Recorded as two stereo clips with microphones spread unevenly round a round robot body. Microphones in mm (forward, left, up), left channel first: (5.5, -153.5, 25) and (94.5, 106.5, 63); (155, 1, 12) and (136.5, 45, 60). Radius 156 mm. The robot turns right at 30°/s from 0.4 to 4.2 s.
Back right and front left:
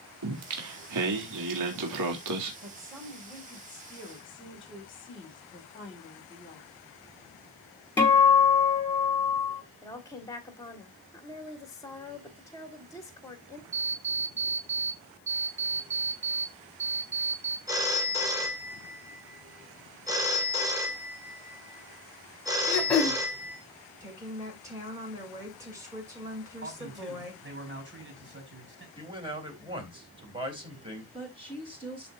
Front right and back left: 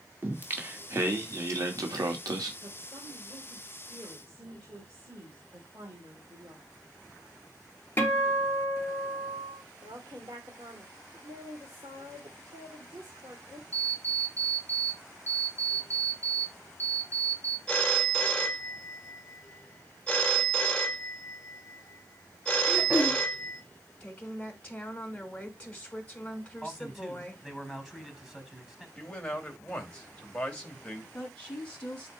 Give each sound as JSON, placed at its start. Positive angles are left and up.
{"t": 0.2, "sound": "singing", "azimuth_deg": 40, "distance_m": 2.5}
{"t": 2.6, "sound": "a woman speaking", "azimuth_deg": 130, "distance_m": 1.9}
{"t": 8.0, "sound": "a guitar", "azimuth_deg": -25, "distance_m": 5.5}
{"t": 9.8, "sound": "a woman speaking", "azimuth_deg": 175, "distance_m": 1.6}
{"t": 13.7, "sound": "an alarm clock", "azimuth_deg": -5, "distance_m": 3.0}
{"t": 17.7, "sound": "a phone ringing", "azimuth_deg": -10, "distance_m": 2.0}
{"t": 22.7, "sound": "throat clearing", "azimuth_deg": 160, "distance_m": 1.1}
{"t": 24.0, "sound": "a woman speaking", "azimuth_deg": -10, "distance_m": 7.0}
{"t": 26.6, "sound": "a man speaking", "azimuth_deg": 20, "distance_m": 4.5}
{"t": 29.0, "sound": "a man speaking", "azimuth_deg": 0, "distance_m": 3.5}
{"t": 31.1, "sound": "a woman speaking", "azimuth_deg": 0, "distance_m": 6.5}